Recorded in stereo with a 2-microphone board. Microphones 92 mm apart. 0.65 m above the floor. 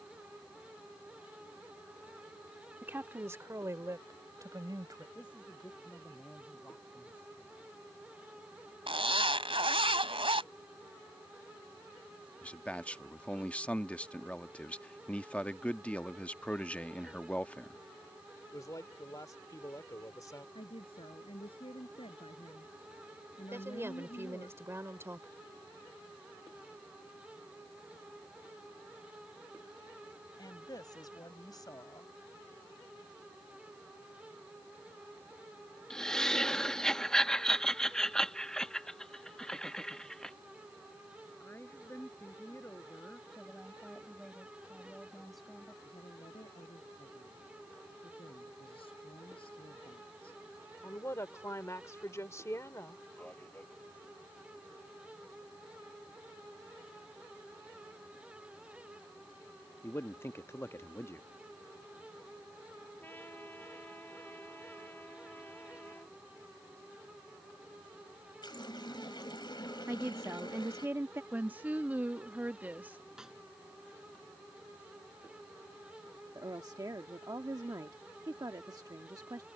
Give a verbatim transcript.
The captain's curly lip took a new twist. This is the diction of the man who walks in the sea. He was a bachelor with only some distant relatives, and he thought a good deal of his protege in her welfare. It was like the last feeble echo of a sound. I did so, and was hearing said by him. Set in the oven a few minutes to brown on top. And this is what he saw. I have been thinking it over. Chuggalang quietly waited while the old man scrambled to get a leather-oded cover. Within was a strong steel box. And what a climax for Josiana. You wouldn't think it to look at him, would you? I did so, and was hid in fa- When Sulu heard this, the Earl stared with all his might. He thought it the strangest question.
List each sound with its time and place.
2.8 s a woman speaking: 20° right (ahead or behind); by 5.0 s 40° right (ahead or behind)
5.2 s a man speaking: 25° left (ahead or behind)
8.9 s a zipper: 90° right
12.4 s a man speaking: 15° left (ahead or behind)
18.5 s a man speaking: 40° left (ahead or behind)
20.6 s a woman speaking: 85° left
23.5 s a woman speaking: 25° right (ahead or behind)
30.4 s a woman speaking: 45° left (ahead or behind)
35.9 s laughter: 5° left (ahead or behind)
41.4 s a woman speaking: 25° left (ahead or behind)
43.3 s a woman speaking: centre (ahead or behind)
45.9 s a woman speaking: 80° left
50.8 s a woman speaking: 35° left (ahead or behind)
53.2 s a man speaking: 20° left (ahead or behind)
59.8 s a man speaking: 30° left (ahead or behind)
63.0 s a trumpet: 25° left (ahead or behind)
68.4 s a running tap: 55° left (ahead or behind)
69.9 s a woman speaking: 30° right (ahead or behind)
71.3 s a woman speaking: 20° right (ahead or behind)
73.2 s a snare drum: 5° right (ahead or behind)
76.3 s a woman speaking: 45° right (ahead or behind)